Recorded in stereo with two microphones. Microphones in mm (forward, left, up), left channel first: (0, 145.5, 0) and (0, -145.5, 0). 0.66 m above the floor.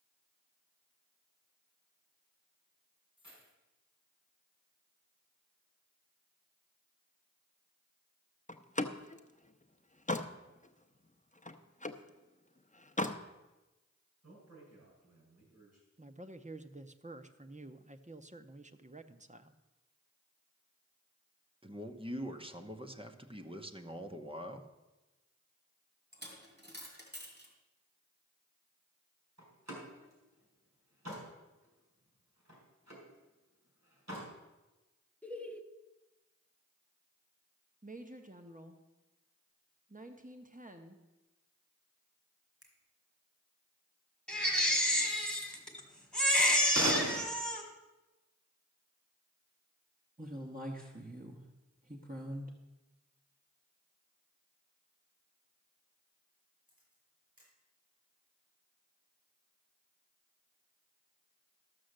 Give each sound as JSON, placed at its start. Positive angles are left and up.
{"t": 3.2, "sound": "keys jangling", "side_deg": -75, "distance_m": 4.5}
{"t": 8.5, "sound": "a door slam", "side_deg": 25, "distance_m": 0.6}
{"t": 14.2, "sound": "a man speaking", "side_deg": -60, "distance_m": 6.5}
{"t": 16.0, "sound": "a man speaking", "side_deg": -25, "distance_m": 0.6}
{"t": 21.6, "sound": "a man speaking", "side_deg": -20, "distance_m": 0.8}
{"t": 26.1, "sound": "a dropped coin", "side_deg": -35, "distance_m": 2.5}
{"t": 29.4, "sound": "a door slam", "side_deg": -65, "distance_m": 3.5}
{"t": 35.2, "sound": "laughter", "side_deg": 5, "distance_m": 0.8}
{"t": 37.8, "sound": "a woman speaking", "side_deg": -25, "distance_m": 0.8}
{"t": 42.6, "sound": "a finger snap", "side_deg": -50, "distance_m": 3.0}
{"t": 44.3, "sound": "a baby crying", "side_deg": 5, "distance_m": 1.6}
{"t": 46.8, "sound": "a gunshot", "side_deg": -70, "distance_m": 1.8}
{"t": 50.2, "sound": "a woman speaking", "side_deg": -30, "distance_m": 1.0}
{"t": 56.7, "sound": "a camera shutter", "side_deg": -75, "distance_m": 6.5}